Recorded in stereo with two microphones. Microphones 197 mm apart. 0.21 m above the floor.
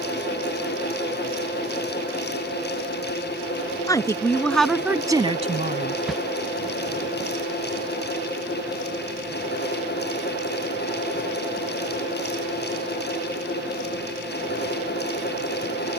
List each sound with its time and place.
3.9 s a woman speaking: 15° left (ahead or behind); by 6.0 s 50° right (ahead or behind)
6.1 s a whoosh: centre (ahead or behind)